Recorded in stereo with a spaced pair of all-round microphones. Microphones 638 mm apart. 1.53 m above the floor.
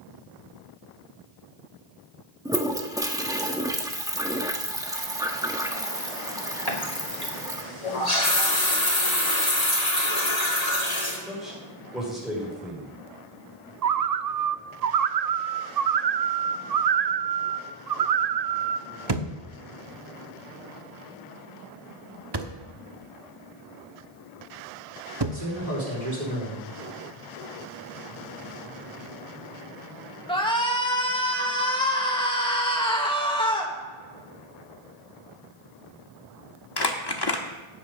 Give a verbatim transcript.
What's the state of the thing? Senior host enters the room.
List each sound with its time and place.
2.5 s a toilet flushing: 5° right (ahead or behind), 1.1 m
6.7 s a running tap: 65° left (ahead or behind), 2.5 m
11.3 s a man speaking: centre (ahead or behind), 5 m
13.8 s a bird: 70° right (ahead or behind), 0.6 m
19.1 s a thud: 35° right (ahead or behind), 1.3 m
25.3 s a man speaking: 85° right, 5 m
30.3 s a shout: 5° left (ahead or behind), 2 m
36.8 s crumpling: 35° left (ahead or behind), 1.3 m